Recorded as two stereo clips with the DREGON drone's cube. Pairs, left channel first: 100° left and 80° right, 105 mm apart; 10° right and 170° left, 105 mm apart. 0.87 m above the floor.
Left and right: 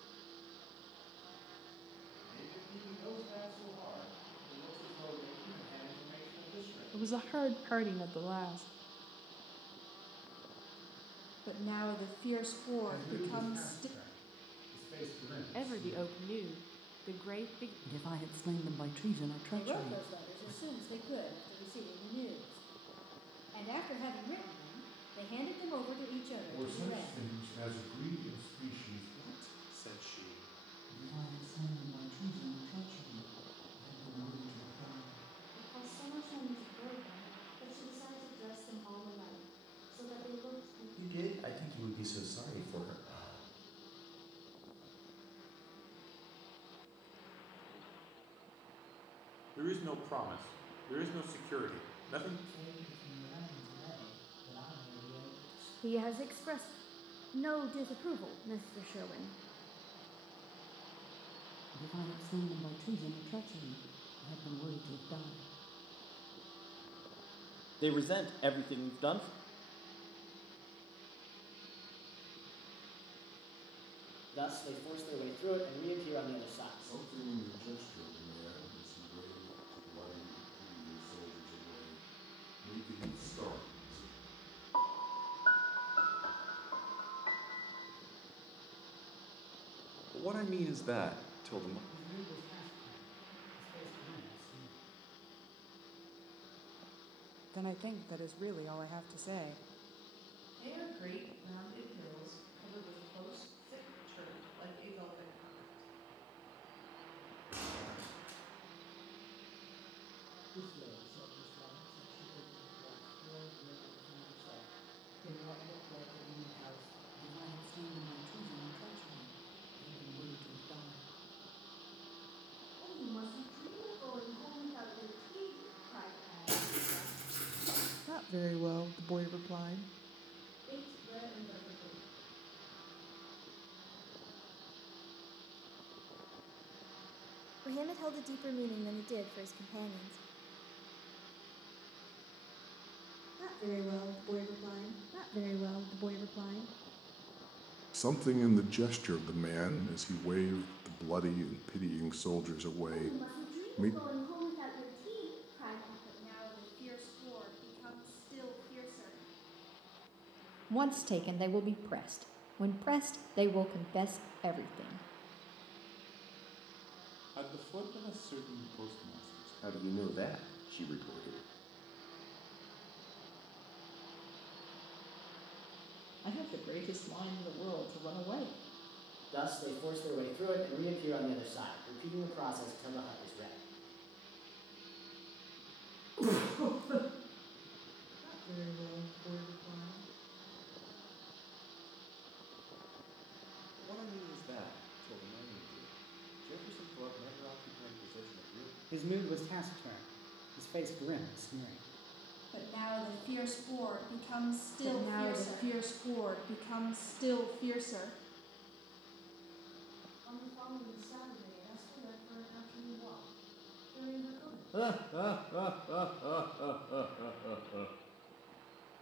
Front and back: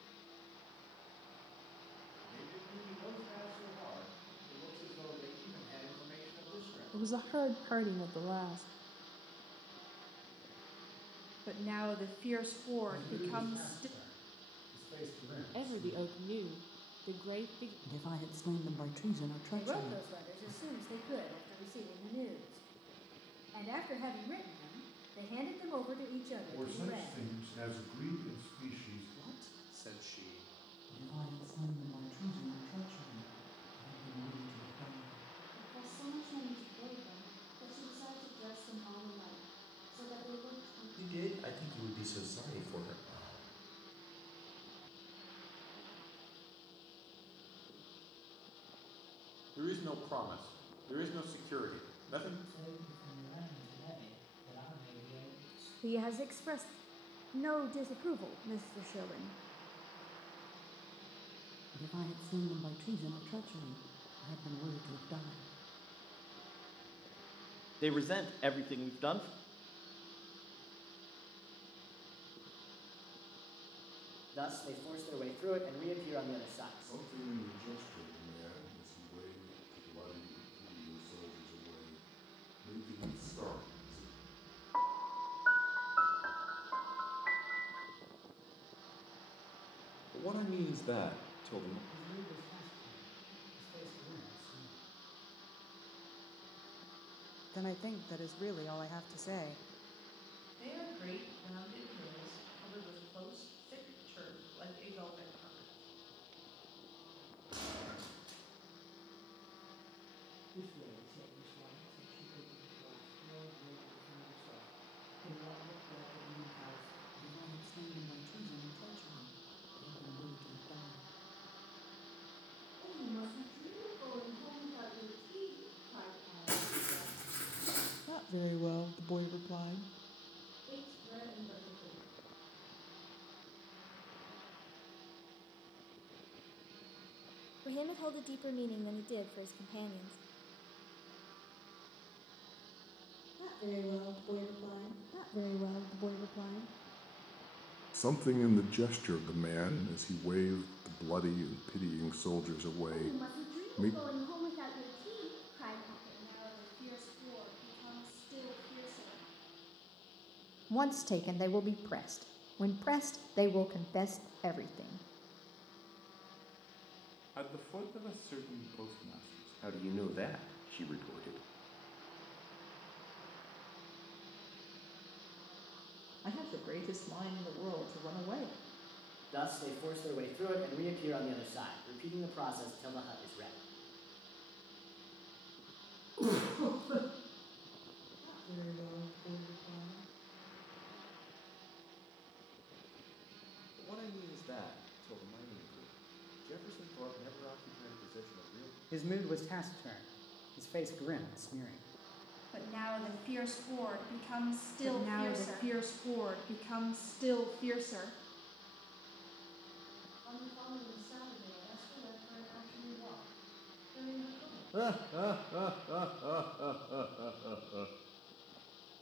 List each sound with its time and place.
2.2 s a man speaking: 110° right, 6.5 m
6.9 s a woman speaking: 155° right, 0.6 m
11.5 s a woman speaking: 95° left, 1.2 m
12.9 s a man speaking: 145° right, 5.5 m
15.5 s a woman speaking: 175° left, 0.6 m
17.9 s a woman speaking: 35° left, 0.8 m
19.5 s a woman speaking: 115° left, 1.8 m
26.5 s a man speaking: 120° right, 4.5 m
29.1 s a man speaking: 115° left, 1.9 m
30.9 s a woman speaking: 110° right, 6.5 m
35.5 s a woman speaking: 140° right, 2.5 m
41.0 s a man speaking: 130° right, 3 m
43.0 s breathing: 155° right, 3 m
49.6 s a man speaking: 140° right, 2 m
52.5 s a man speaking: 40° right, 5 m
55.8 s a woman speaking: 140° right, 0.6 m
61.7 s a woman speaking: 110° left, 0.9 m
67.8 s a man speaking: 65° left, 0.9 m
74.3 s a man speaking: 105° left, 2.0 m
76.8 s a man speaking: 120° right, 4 m
83.0 s an explosion: 175° right, 0.6 m
84.7 s a piano: 80° left, 0.8 m
90.1 s a man speaking: 15° left, 1.3 m
91.9 s a man speaking: 150° right, 5.5 m
97.5 s a woman speaking: 60° right, 0.6 m
100.6 s a woman speaking: 110° right, 5 m
107.5 s a gunshot: 150° right, 2.5 m
110.5 s a man speaking: 100° right, 6 m
117.2 s a woman speaking: 5° right, 1.8 m
122.8 s a woman speaking: 155° right, 4 m
126.5 s writing: 80° right, 2.5 m
128.1 s a woman speaking: 30° right, 0.7 m
130.7 s a woman speaking: 125° right, 3 m
137.7 s a woman speaking: 35° right, 0.6 m
143.4 s a woman speaking: 15° right, 2.5 m
145.1 s a woman speaking: 10° right, 0.8 m
147.9 s a man speaking: 10° left, 0.6 m
152.9 s a woman speaking: 110° right, 1.9 m
156.1 s a woman speaking: 175° left, 2 m
160.7 s a woman speaking: 65° right, 0.8 m
167.3 s a man speaking: 85° right, 1.7 m
169.6 s a man speaking: 60° left, 1.4 m
176.2 s a woman speaking: 115° left, 1.2 m
179.3 s a man speaking: 120° right, 3 m
186.2 s a giggle: 140° right, 3 m
188.2 s a woman speaking: 20° right, 3 m
193.8 s a man speaking: 60° right, 1.8 m
198.9 s a man speaking: 75° right, 1.4 m
202.5 s a woman speaking: 70° left, 2.5 m
204.8 s a woman speaking: 65° left, 1.3 m
210.2 s a woman speaking: 110° right, 6.5 m
214.7 s laughter: 125° left, 0.9 m